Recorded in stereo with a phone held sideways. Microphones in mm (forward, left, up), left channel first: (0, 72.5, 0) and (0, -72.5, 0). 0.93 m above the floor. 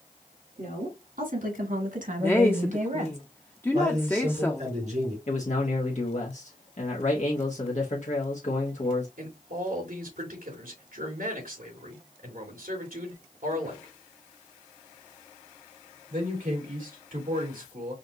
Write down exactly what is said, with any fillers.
No, I'll simply come home at the time Nay, of the noonday rest. Do not Mighty, say so. And ingenious. It was now nearly due west, and at right angles to the different trails going towards... In all these particulars, Germanic slavery and Roman servitude are alike. Then you came east to boarding school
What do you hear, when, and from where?
0.6 s a woman speaking: 75° right (ahead or behind), 3 m; by 3.2 s 55° right (ahead or behind), 1.2 m
2.2 s a woman speaking: 15° left (ahead or behind), 0.6 m
3.7 s a man speaking: 55° right (ahead or behind), 3 m
5.3 s a man speaking: 55° left (ahead or behind), 1.0 m
9.2 s a man speaking: 80° right, 3 m
16.1 s a man speaking: 70° right (ahead or behind), 3 m